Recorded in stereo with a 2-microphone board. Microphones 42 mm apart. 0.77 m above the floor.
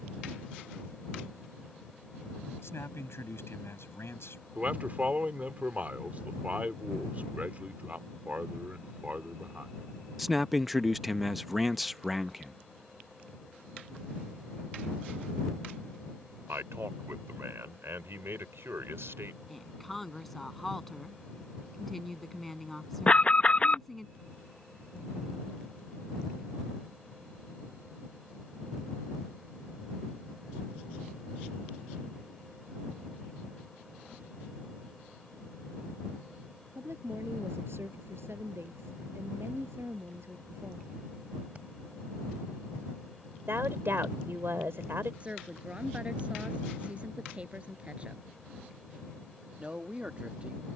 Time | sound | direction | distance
2.6 | a man speaking | 80° left | ?
4.5 | a man speaking | 40° right (ahead or behind) | ?
10.2 | a man speaking | 5° right (ahead or behind) | ?
16.5 | a man speaking | 80° right | ?
19.5 | a woman speaking | 5° left (ahead or behind) | ?
23.1 | an alarm | 25° left (ahead or behind) | ?
36.8 | a woman speaking | 75° right (ahead or behind) | ?
41.5 | breathing | 35° right (ahead or behind) | ?
43.5 | a woman speaking | 70° right (ahead or behind) | ?
45.2 | a woman speaking | 30° right (ahead or behind) | ?
49.6 | a man speaking | 30° right (ahead or behind) | ?